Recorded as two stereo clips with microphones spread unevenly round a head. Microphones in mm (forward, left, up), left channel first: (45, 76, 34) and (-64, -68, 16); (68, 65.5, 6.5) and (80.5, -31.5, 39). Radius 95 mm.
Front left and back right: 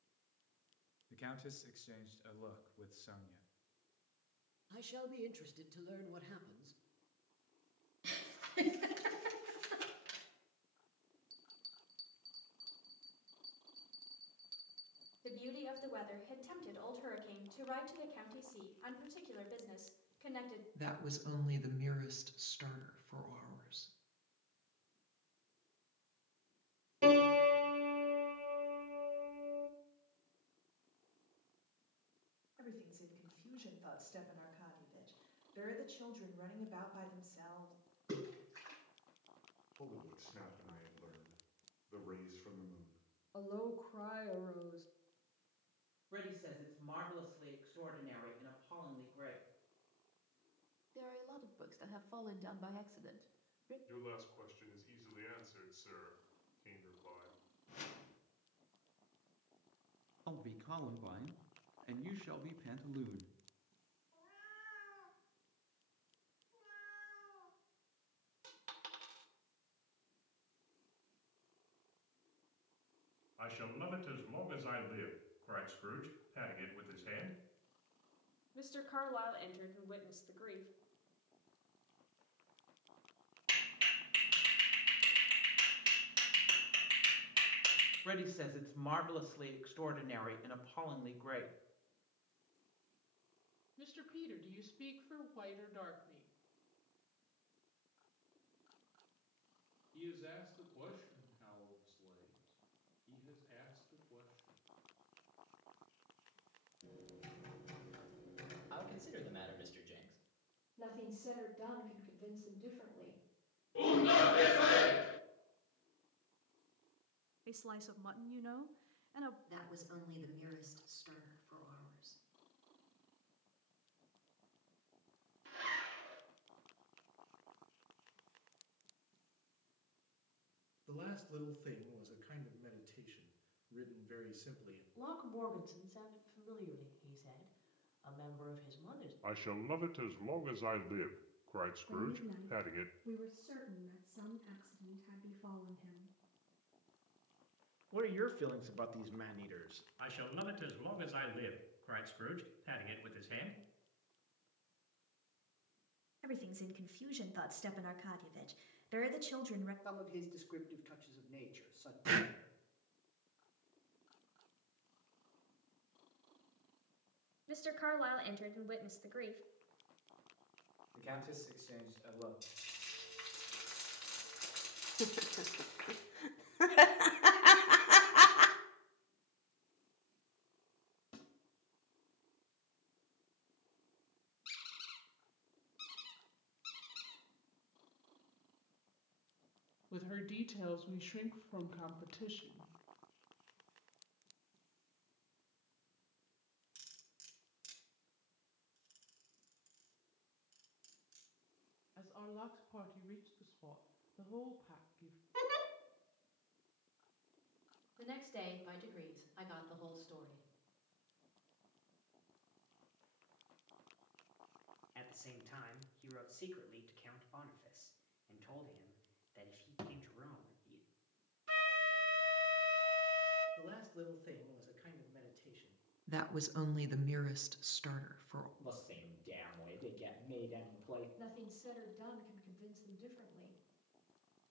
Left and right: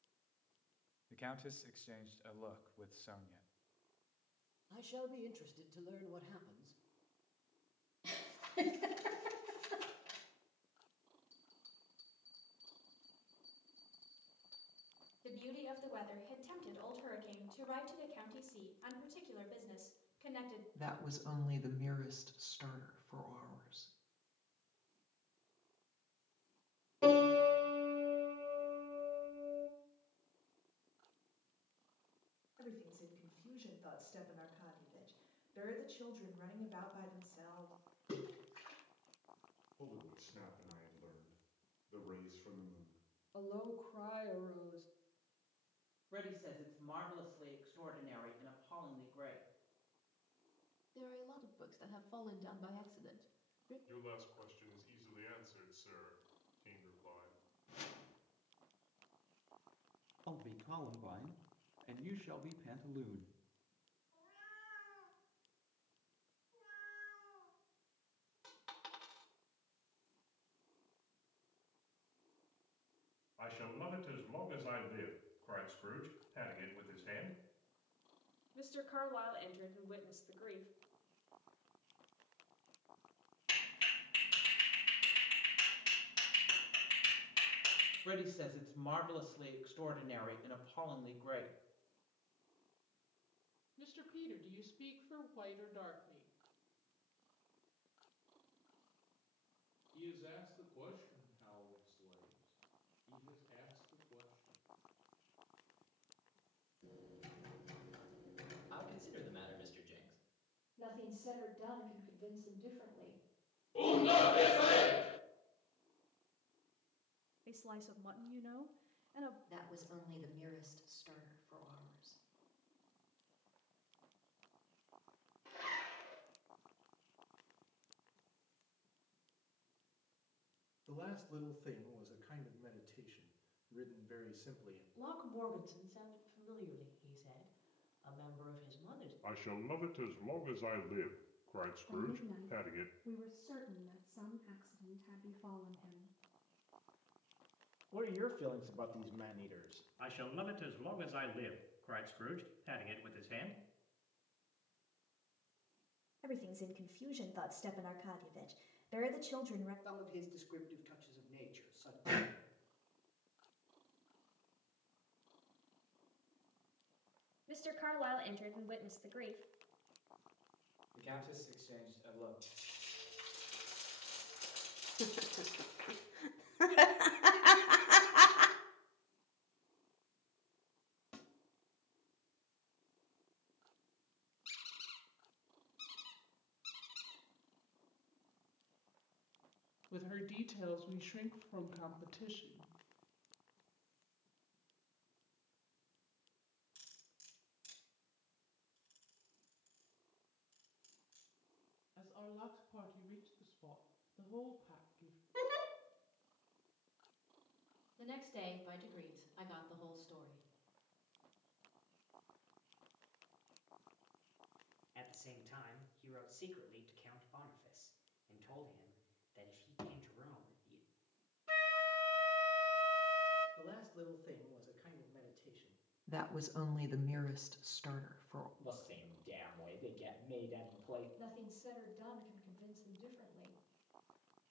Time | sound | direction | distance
1.1 | a man speaking | 25° left | 0.9 m
4.7 | a man speaking | 155° right | 1.3 m
8.0 | a giggle | 150° right | 1.9 m
11.3 | a bell | 165° right | 1.1 m
15.2 | a woman speaking | 120° left | 3 m
20.8 | a woman speaking | 165° right | 1.3 m
27.0 | a piano | straight behind | 3 m
32.6 | a woman speaking | 170° left | 4 m
38.1 | a splash | 160° left | 4.5 m
39.8 | a man speaking | 130° left | 4 m
43.3 | a woman speaking | 125° left | 1.3 m
46.1 | a woman speaking | 170° left | 3 m
51.0 | a woman speaking | 155° left | 1.3 m
53.9 | a man speaking | 125° left | 2.5 m
57.7 | a whoosh | 90° left | 0.8 m
60.3 | a man speaking | 115° right | 1.0 m
64.1 | a cat meowing | 115° left | 3.5 m
68.4 | a dropped coin | 140° right | 0.8 m
73.4 | a man speaking | straight behind | 4.5 m
78.5 | a woman speaking | 120° left | 1.5 m
83.5 | a clap | 165° left | 3 m
88.0 | a woman speaking | 135° left | 1.4 m
93.8 | a woman speaking | 145° left | 2.5 m
99.9 | a man speaking | 145° left | 2.5 m
106.8 | typing on a keyboard | 115° left | 4 m
108.7 | a man speaking | 155° left | 5 m
110.8 | a woman speaking | 140° left | 3.5 m
113.8 | a shout | 75° left | 0.8 m
117.5 | a woman speaking | 110° right | 0.6 m
119.5 | a woman speaking | 150° right | 3 m
125.5 | a zipper | 155° right | 2 m
130.9 | a man speaking | 175° right | 1.6 m
134.9 | a woman speaking | 115° left | 3 m
139.2 | a man speaking | 165° left | 0.7 m
141.9 | a woman speaking | 170° right | 1.4 m
147.9 | a man speaking | 150° right | 1.0 m
150.0 | a man speaking | 125° right | 1.9 m
156.2 | a woman speaking | 155° right | 1.2 m
159.8 | a man speaking | 130° left | 2.5 m
162.1 | breathing | 145° right | 0.7 m
167.5 | a woman speaking | 100° right | 1.2 m
170.9 | a man speaking | 155° left | 4.5 m
172.4 | frying | 140° left | 4 m
175.0 | laughter | 110° left | 0.8 m
181.1 | a snare drum | straight ahead | 1.2 m
184.4 | a squeak | 85° left | 1.5 m
189.9 | a woman speaking | 115° left | 0.8 m
196.8 | cutlery clinking | 110° right | 1.6 m
202.0 | a woman speaking | 130° left | 0.9 m
205.3 | a giggle | 120° right | 2 m
208.0 | a woman speaking | 150° left | 3.5 m
214.9 | a man speaking | 130° left | 2.5 m
219.8 | a thud | 170° left | 0.9 m
221.5 | a flute | 150° right | 1.8 m
223.6 | a man speaking | 175° right | 3 m
226.1 | a woman speaking | 150° right | 0.6 m
228.6 | a man speaking | 115° left | 4 m
231.2 | a woman speaking | 120° left | 5 m